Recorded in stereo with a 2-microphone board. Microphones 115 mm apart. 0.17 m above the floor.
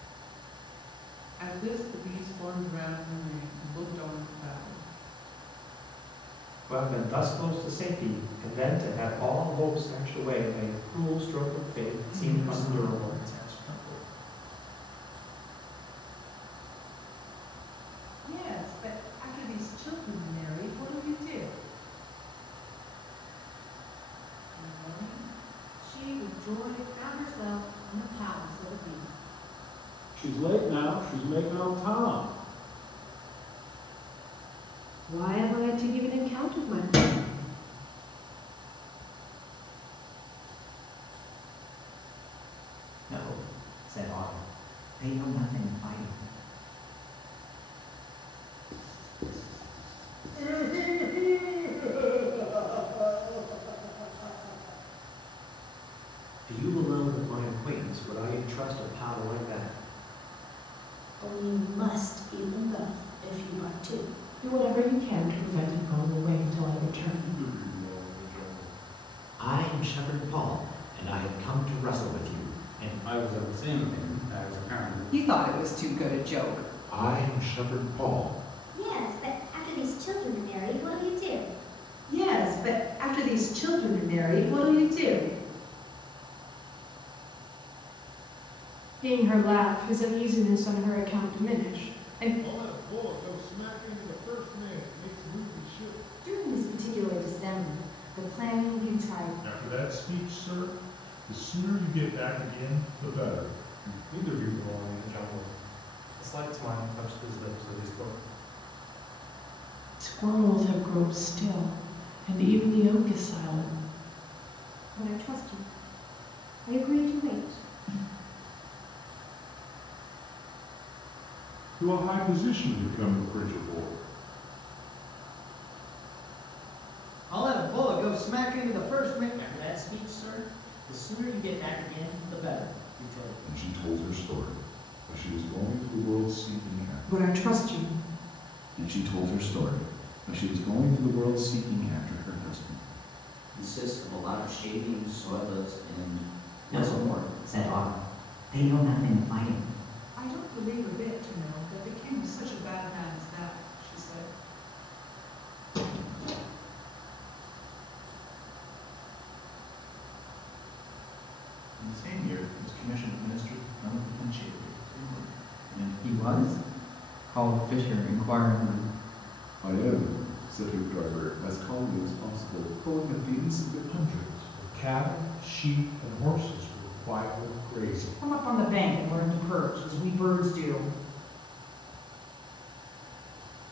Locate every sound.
1.4 s a woman speaking: 10° right (ahead or behind), 1.1 m
6.7 s a man speaking: 10° right (ahead or behind), 1.2 m
12.1 s a man speaking: 25° left (ahead or behind), 1.6 m
18.2 s a woman speaking: 20° left (ahead or behind), 1.5 m
24.5 s a woman speaking: 25° left (ahead or behind), 1.7 m
30.2 s a man speaking: 15° left (ahead or behind), 1.5 m
35.1 s a woman speaking: 5° right (ahead or behind), 1.5 m
36.9 s a thud: 5° right (ahead or behind), 1.1 m
43.1 s a man speaking: 25° left (ahead or behind), 1.0 m
48.7 s writing: 60° right (ahead or behind), 0.6 m
50.3 s laughter: 10° left (ahead or behind), 1.2 m
56.5 s a man speaking: 15° right (ahead or behind), 1.2 m
61.2 s a woman speaking: centre (ahead or behind), 1.3 m
64.4 s a woman speaking: 35° right (ahead or behind), 1.3 m
67.2 s a man speaking: 20° right (ahead or behind), 1.5 m
69.4 s a man speaking: 15° left (ahead or behind), 1.4 m
73.0 s a man speaking: 20° left (ahead or behind), 1.6 m
75.1 s a woman speaking: 5° left (ahead or behind), 1.0 m
76.9 s a man speaking: 25° left (ahead or behind), 2.0 m
78.7 s a woman speaking: 35° left (ahead or behind), 1.9 m
82.1 s a woman speaking: centre (ahead or behind), 1.7 m
89.0 s a woman speaking: 10° right (ahead or behind), 1.0 m
92.4 s a man speaking: 50° left (ahead or behind), 1.9 m
96.2 s a woman speaking: 20° right (ahead or behind), 1.4 m
99.4 s a man speaking: 50° right (ahead or behind), 1.5 m
104.1 s a man speaking: 35° left (ahead or behind), 1.9 m
110.0 s a woman speaking: centre (ahead or behind), 1.0 m
115.0 s a woman speaking: 15° left (ahead or behind), 1.1 m
117.9 s a snare drum: centre (ahead or behind), 0.6 m
121.8 s a man speaking: 55° left (ahead or behind), 1.8 m
127.3 s a man speaking: 10° left (ahead or behind), 1.3 m
129.4 s a man speaking: 25° left (ahead or behind), 1.2 m
133.4 s a man speaking: 25° right (ahead or behind), 1.1 m
137.1 s a woman speaking: 10° left (ahead or behind), 1.9 m
138.8 s a man speaking: 10° right (ahead or behind), 1.7 m
143.5 s a man speaking: 25° right (ahead or behind), 1.4 m
146.7 s a man speaking: 20° right (ahead or behind), 1.2 m
150.2 s a woman speaking: 5° right (ahead or behind), 1.3 m
155.8 s a squeak: 35° left (ahead or behind), 0.9 m
161.8 s a man speaking: 25° left (ahead or behind), 1.3 m
166.0 s a man speaking: 5° left (ahead or behind), 1.0 m
169.6 s a man speaking: 15° left (ahead or behind), 1.0 m
173.9 s a man speaking: 20° left (ahead or behind), 1.4 m
178.2 s a woman speaking: 20° left (ahead or behind), 1.1 m